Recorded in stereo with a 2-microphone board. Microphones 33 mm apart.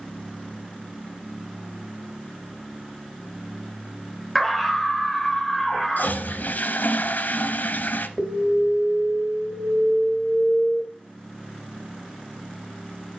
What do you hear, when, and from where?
4.3 s a scream: 5° left (ahead or behind), 1.1 m
6.0 s a toilet flushing: 65° left (ahead or behind), 0.9 m
8.2 s an alarm: 50° left (ahead or behind), 1.2 m